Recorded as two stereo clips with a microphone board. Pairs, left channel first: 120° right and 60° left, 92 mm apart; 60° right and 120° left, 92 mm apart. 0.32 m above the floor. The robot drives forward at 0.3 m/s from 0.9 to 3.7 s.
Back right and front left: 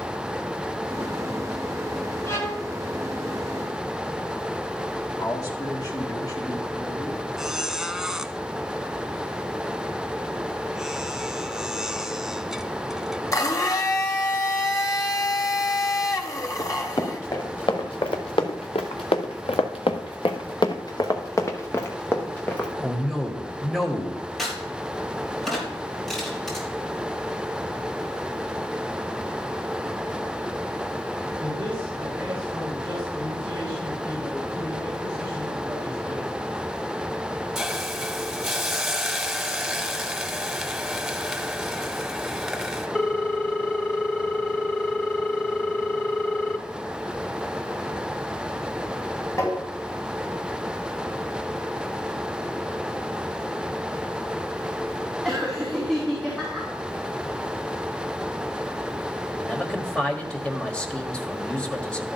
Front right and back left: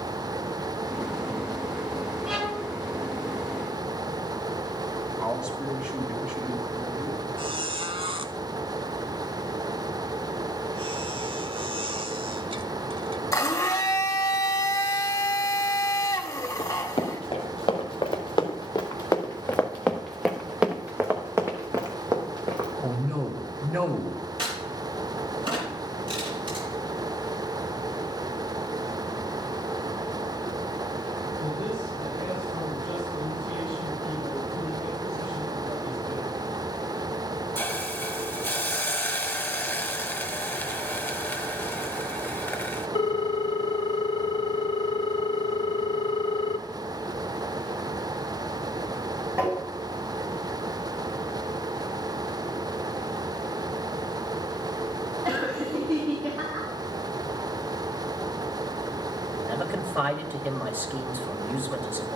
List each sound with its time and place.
2.3 s a violin: 160° right, 1.5 m
5.2 s a man speaking: 165° right, 3 m
7.4 s a squeak: 145° left, 0.7 m
13.3 s a blender: 95° right, 1.1 m
16.6 s running footsteps: 80° right, 3 m; by 22.7 s 165° left, 2.5 m
22.8 s a man speaking: 155° left, 1.3 m
24.4 s a crack: 150° left, 5 m
31.4 s a man speaking: 130° left, 5 m
37.5 s a hiss: 20° right, 1.1 m
43.0 s a ringtone: 45° right, 0.5 m
49.4 s tapping: 175° right, 5.5 m
55.2 s laughter: 155° left, 3.5 m
59.4 s a man speaking: 170° left, 1.5 m